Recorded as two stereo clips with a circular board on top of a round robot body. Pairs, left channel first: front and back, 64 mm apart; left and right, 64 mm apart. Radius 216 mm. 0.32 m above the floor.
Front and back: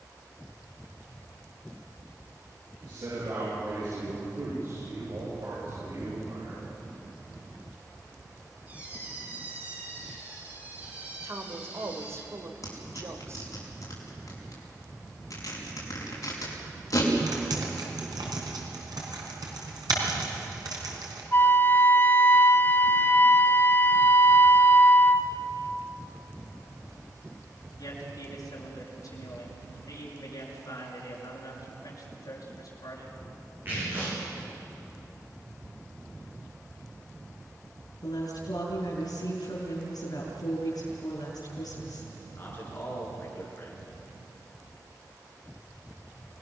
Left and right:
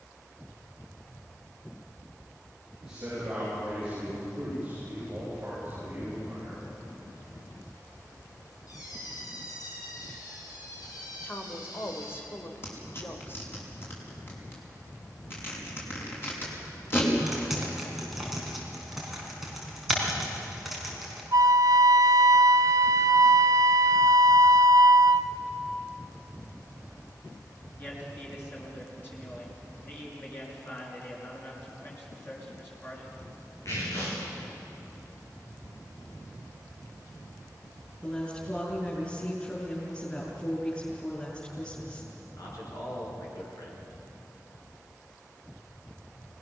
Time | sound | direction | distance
2.8 | a man speaking | 170° right | 10 m
8.7 | a squeak | 115° left | 5 m
11.2 | a woman speaking | 140° left | 2.5 m
12.6 | tearing paper | 35° left | 6 m
17.3 | typing on a keyboard | 175° right | 4.5 m
21.3 | a flute | 60° right | 0.6 m
27.8 | a man speaking | 35° left | 6.5 m
33.6 | tearing paper | 125° left | 9.5 m
38.0 | a woman speaking | 15° left | 7 m
42.3 | a man speaking | 60° left | 7.5 m